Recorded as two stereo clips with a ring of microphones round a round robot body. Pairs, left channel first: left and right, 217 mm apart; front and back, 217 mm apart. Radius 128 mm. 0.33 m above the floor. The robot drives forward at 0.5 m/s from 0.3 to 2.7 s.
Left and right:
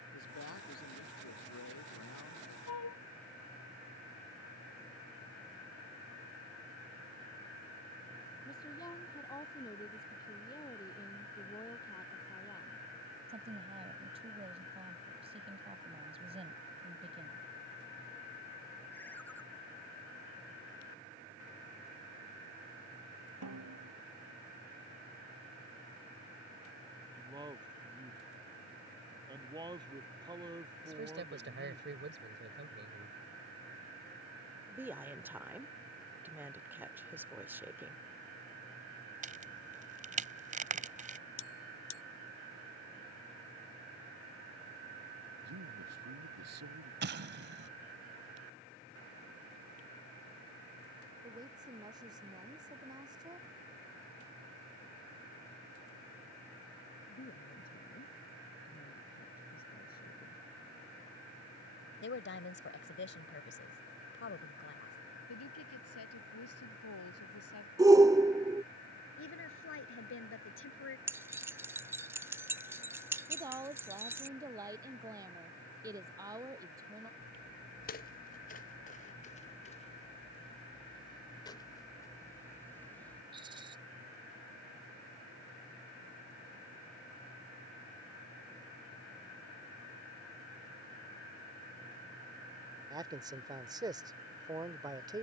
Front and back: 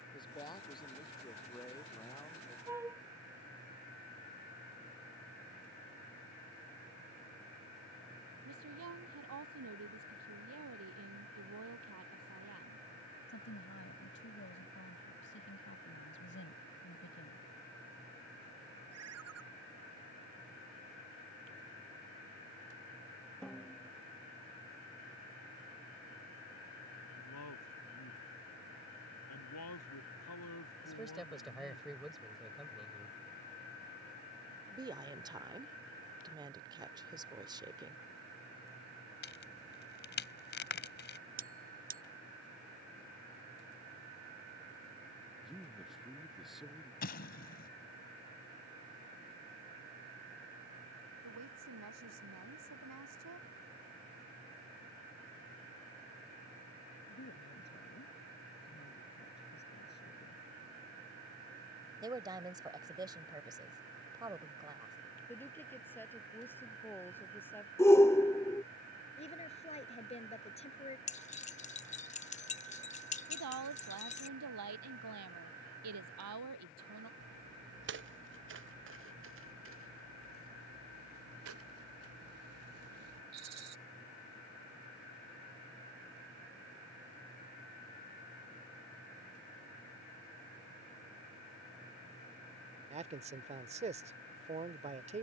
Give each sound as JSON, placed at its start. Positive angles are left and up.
{"t": 0.1, "sound": "a man speaking", "azimuth_deg": 70}
{"t": 2.7, "sound": "a flute", "azimuth_deg": 100}
{"t": 8.4, "sound": "a woman speaking", "azimuth_deg": 165}
{"t": 13.3, "sound": "a woman speaking", "azimuth_deg": -30}
{"t": 18.9, "sound": "a ringtone", "azimuth_deg": 175}
{"t": 23.4, "sound": "a snare drum", "azimuth_deg": -85}
{"t": 27.1, "sound": "a man speaking", "azimuth_deg": -20}
{"t": 30.8, "sound": "a man speaking", "azimuth_deg": -90}
{"t": 34.7, "sound": "a woman speaking", "azimuth_deg": -155}
{"t": 39.2, "sound": "a crack", "azimuth_deg": -40}
{"t": 41.4, "sound": "a bell", "azimuth_deg": 130}
{"t": 45.5, "sound": "a man speaking", "azimuth_deg": -90}
{"t": 47.0, "sound": "an explosion", "azimuth_deg": -50}
{"t": 51.2, "sound": "a woman speaking", "azimuth_deg": -165}
{"t": 57.1, "sound": "a woman speaking", "azimuth_deg": 45}
{"t": 62.0, "sound": "a woman speaking", "azimuth_deg": 110}
{"t": 65.3, "sound": "a woman speaking", "azimuth_deg": 80}
{"t": 67.8, "sound": "a shout", "azimuth_deg": -50}
{"t": 69.2, "sound": "a woman speaking", "azimuth_deg": 65}
{"t": 71.1, "sound": "keys jangling", "azimuth_deg": -20}
{"t": 73.3, "sound": "a woman speaking", "azimuth_deg": -165}
{"t": 77.2, "sound": "footsteps", "azimuth_deg": 140}
{"t": 83.3, "sound": "a rattle", "azimuth_deg": -160}
{"t": 92.9, "sound": "a man speaking", "azimuth_deg": -150}